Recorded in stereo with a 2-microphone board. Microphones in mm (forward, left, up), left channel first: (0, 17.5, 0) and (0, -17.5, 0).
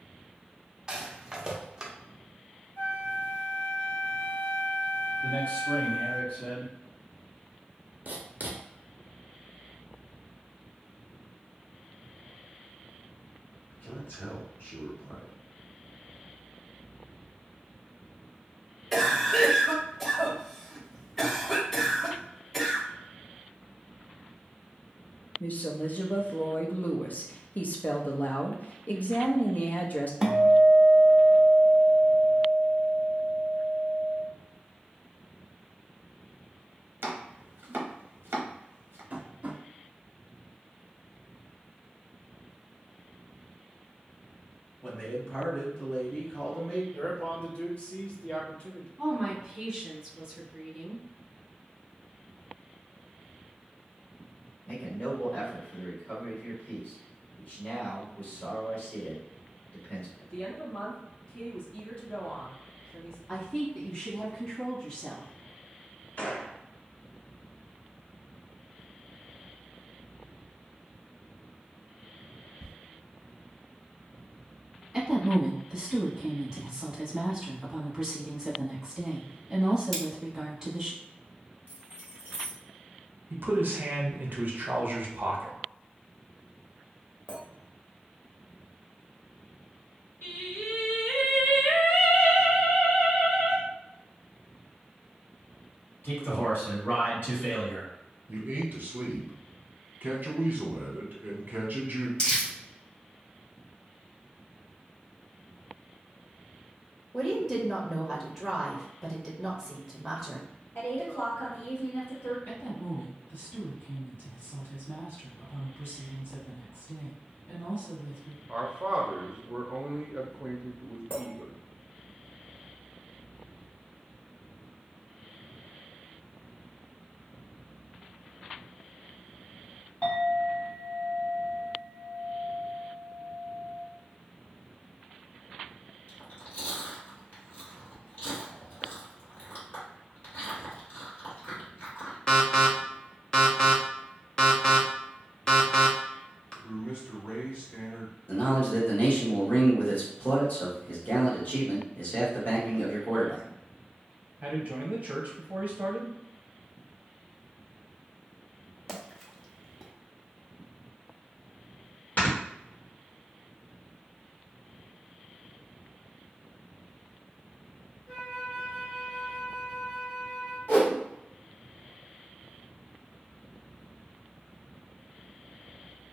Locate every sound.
0.9 s a rattle: 20° right (ahead or behind), 0.5 m
2.8 s a flute: 70° left (ahead or behind), 0.5 m
5.2 s a man speaking: 40° left (ahead or behind), 1.0 m
8.1 s writing: 55° right (ahead or behind), 0.6 m
13.7 s a man speaking: 65° left (ahead or behind), 1.7 m
18.9 s a cough: 10° left (ahead or behind), 0.7 m
25.4 s a woman speaking: 50° left (ahead or behind), 0.5 m
30.2 s a guitar: 15° right (ahead or behind), 0.5 m
37.0 s chopping: 85° right, 0.6 m
39.1 s tapping: 45° right (ahead or behind), 0.6 m
44.8 s a man speaking: 30° left (ahead or behind), 1.2 m
46.9 s a man speaking: 40° left (ahead or behind), 0.8 m
49.0 s a woman speaking: 5° right (ahead or behind), 0.8 m
54.7 s a man speaking: 50° left (ahead or behind), 1.5 m
60.2 s a woman speaking: 40° left (ahead or behind), 1.5 m
63.3 s a woman speaking: 20° left (ahead or behind), 1.0 m
66.2 s a gunshot: 55° left (ahead or behind), 0.8 m
72.6 s a squeak: 15° right (ahead or behind), 1.0 m
74.9 s a woman speaking: 10° right (ahead or behind), 1.1 m
79.9 s cutlery clinking: 5° left (ahead or behind), 0.7 m
81.7 s keys jangling: 85° left, 1.7 m
83.3 s a man speaking: 65° right (ahead or behind), 0.7 m
87.3 s a clink: 25° left (ahead or behind), 1.0 m
90.2 s singing: 80° left, 1.6 m
96.0 s a man speaking: 75° left (ahead or behind), 1.8 m
98.3 s a man speaking: 60° right (ahead or behind), 0.7 m
102.2 s crumpling: 35° left (ahead or behind), 1.0 m
107.1 s a woman speaking: 10° left (ahead or behind), 0.6 m
110.8 s a woman speaking: 65° left (ahead or behind), 1.5 m
112.5 s a woman speaking: 75° left (ahead or behind), 1.8 m
118.5 s a man speaking: 25° right (ahead or behind), 0.5 m
121.1 s a clink: 65° left (ahead or behind), 1.4 m
130.0 s a clink: 35° left (ahead or behind), 1.2 m
136.1 s chewing: 60° left (ahead or behind), 1.6 m
142.3 s an alarm: 25° left (ahead or behind), 0.6 m
146.6 s a man speaking: 60° left (ahead or behind), 1.4 m
148.3 s a man speaking: 55° left (ahead or behind), 1.1 m
154.4 s a man speaking: 45° right (ahead or behind), 0.8 m
158.9 s a splash: 5° left (ahead or behind), 0.6 m
162.2 s snoring: 50° left (ahead or behind), 0.9 m
168.1 s a flute: 20° left (ahead or behind), 1.0 m
170.7 s a whoosh: 70° left (ahead or behind), 1.6 m